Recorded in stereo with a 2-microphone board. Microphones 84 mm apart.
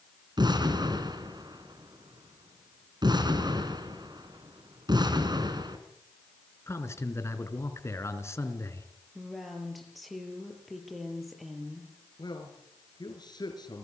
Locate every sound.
0.4 s an explosion: 60° right (ahead or behind), 3.5 m
6.7 s a man speaking: 30° left (ahead or behind), 4 m
9.2 s a woman speaking: centre (ahead or behind), 7.5 m
12.2 s a man speaking: 55° left (ahead or behind), 5.5 m